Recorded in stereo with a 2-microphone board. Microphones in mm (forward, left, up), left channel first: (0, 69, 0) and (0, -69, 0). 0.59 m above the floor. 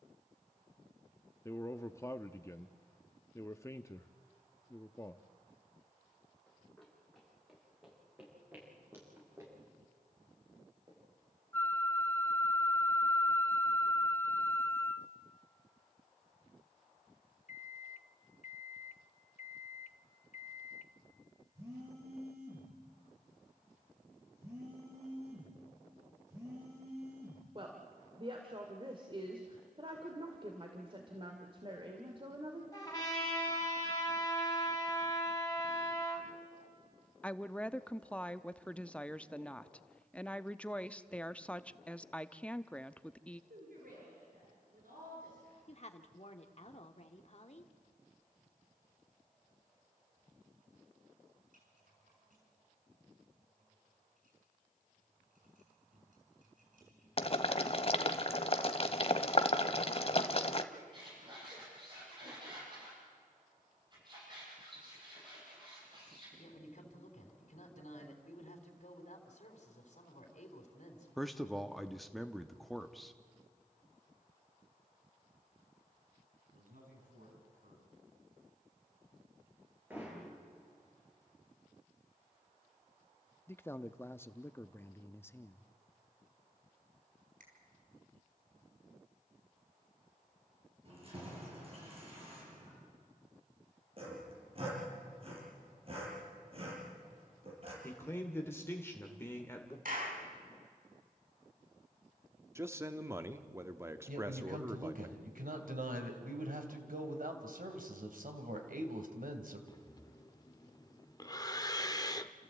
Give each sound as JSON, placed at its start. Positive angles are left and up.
{"t": 1.4, "sound": "a man speaking", "side_deg": 20, "distance_m": 0.6}
{"t": 6.5, "sound": "running footsteps", "side_deg": 5, "distance_m": 7.5}
{"t": 11.5, "sound": "a flute", "side_deg": 15, "distance_m": 0.7}
{"t": 17.5, "sound": "a microwave", "side_deg": 60, "distance_m": 0.7}
{"t": 21.6, "sound": "a phone buzzing", "side_deg": -20, "distance_m": 9.0}
{"t": 27.6, "sound": "a woman speaking", "side_deg": -35, "distance_m": 2.0}
{"t": 32.7, "sound": "a trumpet", "side_deg": 25, "distance_m": 4.5}
{"t": 37.2, "sound": "a woman speaking", "side_deg": 10, "distance_m": 0.5}
{"t": 43.5, "sound": "a woman speaking", "side_deg": -80, "distance_m": 8.0}
{"t": 45.7, "sound": "a woman speaking", "side_deg": 50, "distance_m": 1.4}
{"t": 51.5, "sound": "a rattle", "side_deg": -70, "distance_m": 7.0}
{"t": 57.2, "sound": "boiling", "side_deg": 45, "distance_m": 1.0}
{"t": 60.7, "sound": "a squeak", "side_deg": -30, "distance_m": 8.0}
{"t": 66.4, "sound": "a man speaking", "side_deg": 65, "distance_m": 3.5}
{"t": 71.2, "sound": "a man speaking", "side_deg": 0, "distance_m": 0.9}
{"t": 76.5, "sound": "a man speaking", "side_deg": -70, "distance_m": 7.5}
{"t": 79.9, "sound": "hammering", "side_deg": -15, "distance_m": 6.5}
{"t": 83.5, "sound": "a man speaking", "side_deg": 15, "distance_m": 0.6}
{"t": 87.4, "sound": "a finger snap", "side_deg": -70, "distance_m": 5.0}
{"t": 90.8, "sound": "keys jangling", "side_deg": -40, "distance_m": 7.5}
{"t": 94.0, "sound": "sawing", "side_deg": -40, "distance_m": 6.0}
{"t": 97.8, "sound": "a man speaking", "side_deg": 15, "distance_m": 1.7}
{"t": 99.8, "sound": "a clap", "side_deg": -70, "distance_m": 4.0}
{"t": 102.5, "sound": "a man speaking", "side_deg": -20, "distance_m": 1.0}
{"t": 104.1, "sound": "a man speaking", "side_deg": -70, "distance_m": 3.0}
{"t": 109.7, "sound": "breathing", "side_deg": 25, "distance_m": 0.8}